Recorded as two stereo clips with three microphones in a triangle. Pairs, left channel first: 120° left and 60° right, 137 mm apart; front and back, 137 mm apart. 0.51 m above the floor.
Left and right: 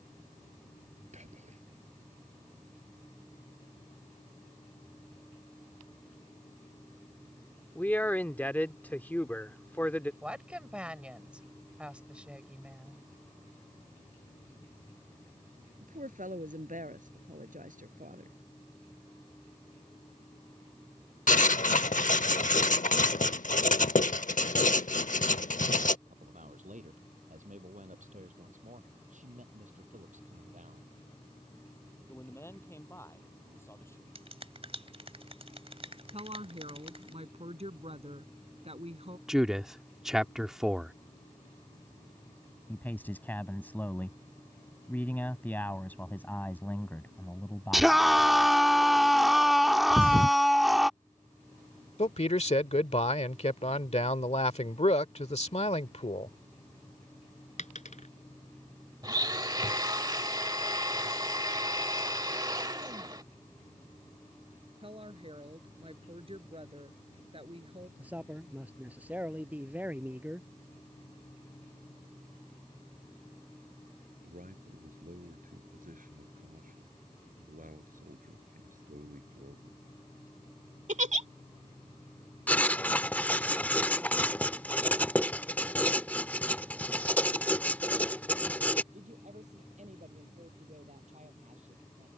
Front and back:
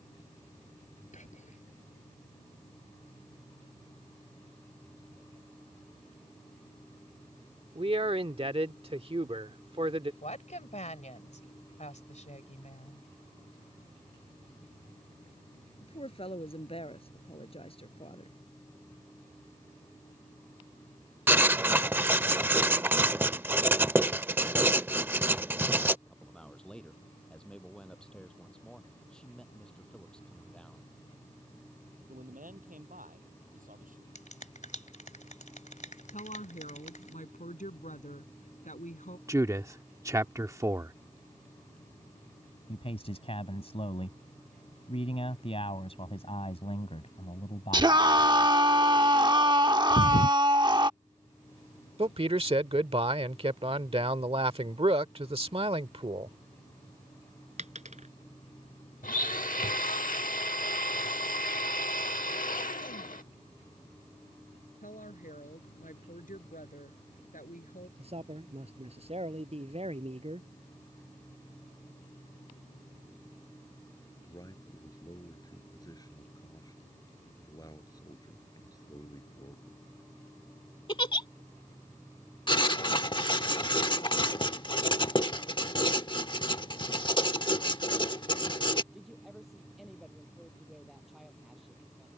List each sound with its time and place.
1.1 s whispering: 30° right
7.8 s a man speaking: 165° right
10.2 s a woman speaking: 20° left
15.8 s a woman speaking: 45° right
21.3 s writing: 105° left
26.1 s a man speaking: 85° right
32.1 s a man speaking: 170° right
34.1 s a finger snap: 20° right
36.1 s a woman speaking: 20° right
39.3 s a man speaking: 140° right
42.7 s a man speaking: 45° left
47.7 s a scream: 150° right
49.9 s a thud: 15° left
52.0 s a man speaking: 145° left
57.6 s a dropped coin: 150° left
59.0 s a blender: straight ahead
64.8 s a woman speaking: 15° right
68.0 s a man speaking: 140° right
74.2 s a man speaking: 60° right
80.9 s a giggle: 45° right
82.5 s writing: 45° left
88.9 s a woman speaking: 90° right